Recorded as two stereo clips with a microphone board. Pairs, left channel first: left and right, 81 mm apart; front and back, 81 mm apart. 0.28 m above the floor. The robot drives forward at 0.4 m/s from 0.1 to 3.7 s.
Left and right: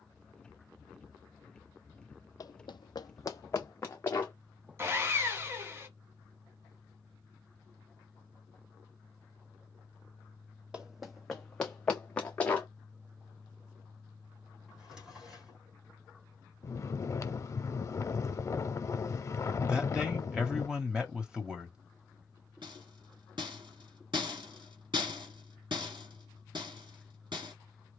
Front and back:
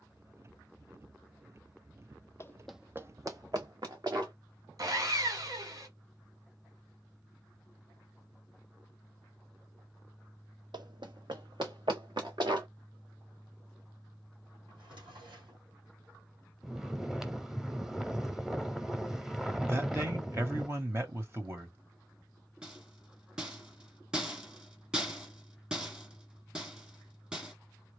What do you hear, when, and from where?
2.4 s running footsteps: 55° left, 0.6 m; by 4.3 s 150° left, 1.8 m
4.8 s sawing: 145° right, 1.1 m
10.7 s running footsteps: 165° right, 0.6 m; by 12.7 s 165° left, 2 m
14.7 s a drawer: 170° right, 3.5 m
16.6 s snoring: 95° left, 0.6 m
19.7 s a man speaking: 165° right, 1.3 m
22.6 s a rattle: 100° right, 1.8 m